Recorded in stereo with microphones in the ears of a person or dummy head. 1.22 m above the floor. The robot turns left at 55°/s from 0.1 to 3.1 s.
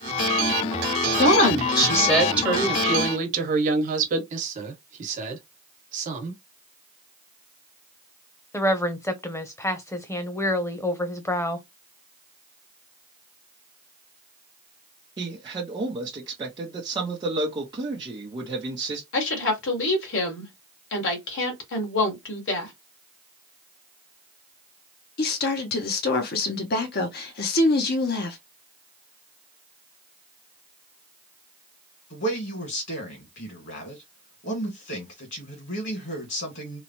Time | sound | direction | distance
1.2 | a woman speaking | 55° left | 1.1 m
4.3 | a man speaking | 40° right (ahead or behind) | 1.2 m
8.5 | a woman speaking | 15° left (ahead or behind) | 0.5 m
15.2 | a man speaking | 25° right (ahead or behind) | 0.7 m
19.1 | a woman speaking | 65° left (ahead or behind) | 1.3 m
25.2 | a woman speaking | 45° left (ahead or behind) | 0.6 m
32.1 | a man speaking | 55° left (ahead or behind) | 1.5 m